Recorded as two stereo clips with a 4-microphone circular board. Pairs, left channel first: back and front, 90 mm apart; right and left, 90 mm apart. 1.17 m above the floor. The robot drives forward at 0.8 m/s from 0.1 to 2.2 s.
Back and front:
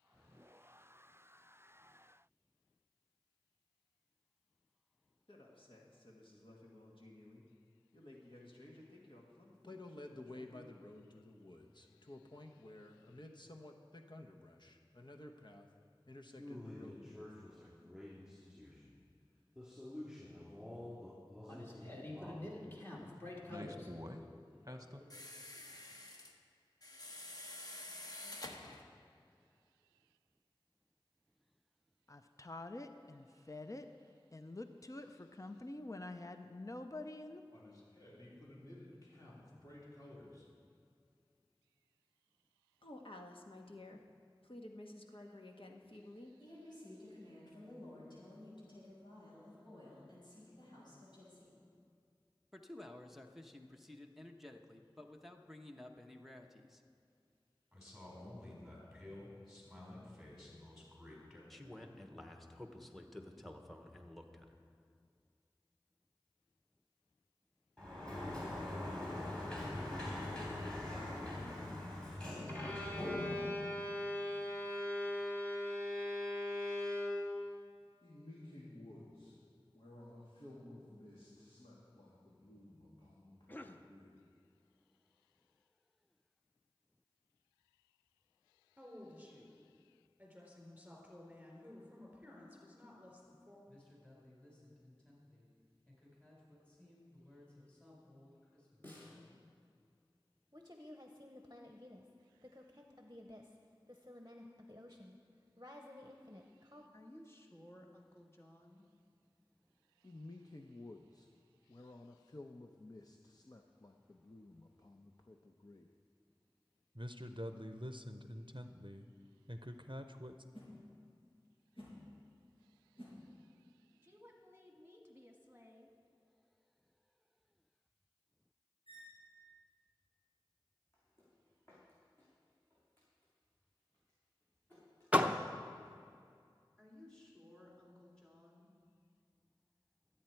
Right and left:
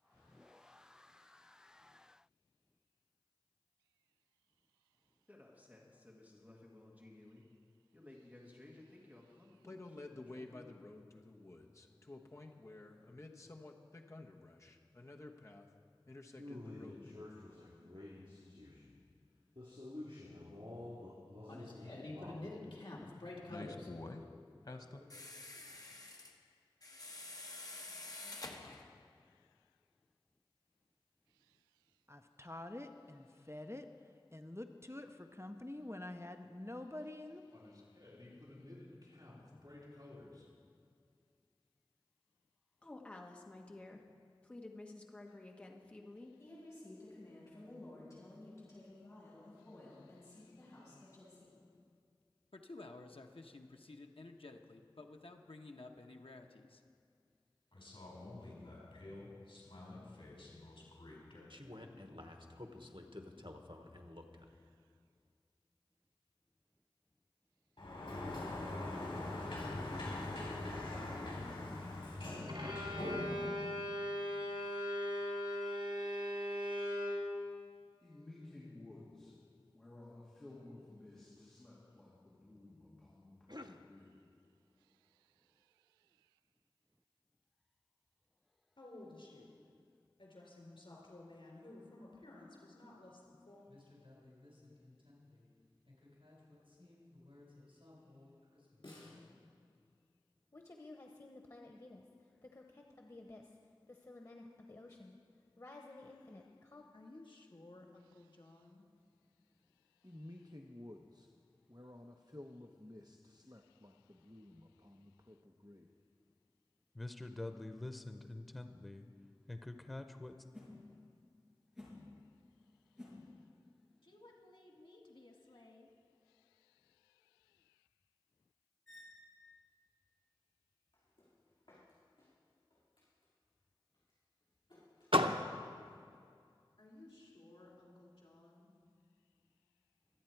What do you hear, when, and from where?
5.3 s a man speaking: 160° left, 1.7 m
9.6 s a man speaking: 145° right, 1.1 m
16.4 s a man speaking: 85° left, 3.5 m
21.5 s a man speaking: 115° right, 2.5 m
23.5 s a man speaking: 50° right, 1.0 m
25.1 s a squeak: 135° right, 1.1 m
32.1 s a woman speaking: 140° left, 0.5 m
37.5 s a man speaking: 135° left, 4 m
42.8 s a woman speaking: 170° right, 1.3 m
46.4 s a woman speaking: 145° right, 6.5 m
52.5 s a man speaking: 85° right, 0.9 m
57.7 s a man speaking: 85° right, 4.5 m
61.5 s a man speaking: 90° left, 1.2 m
67.8 s a sliding door: 100° right, 3.5 m
72.5 s a violin: 110° left, 3 m
78.0 s a man speaking: 170° right, 2.5 m
83.5 s a cough: 115° left, 0.8 m
88.8 s a woman speaking: 75° right, 4 m
93.7 s a man speaking: 100° left, 4 m
98.8 s a snare drum: 115° right, 3.5 m
100.5 s a woman speaking: 45° right, 0.9 m
106.9 s a woman speaking: 120° right, 1.6 m
110.0 s a man speaking: 135° left, 0.6 m
117.0 s a man speaking: 5° right, 0.5 m
120.5 s a whoosh: 175° left, 6.5 m
124.0 s a woman speaking: 65° right, 1.7 m
128.9 s a squeak: 170° right, 3.5 m
130.9 s footsteps: 120° right, 6 m; by 135.9 s 115° right, 8.5 m
135.1 s a door slam: 75° left, 0.6 m
136.8 s a woman speaking: 100° right, 3 m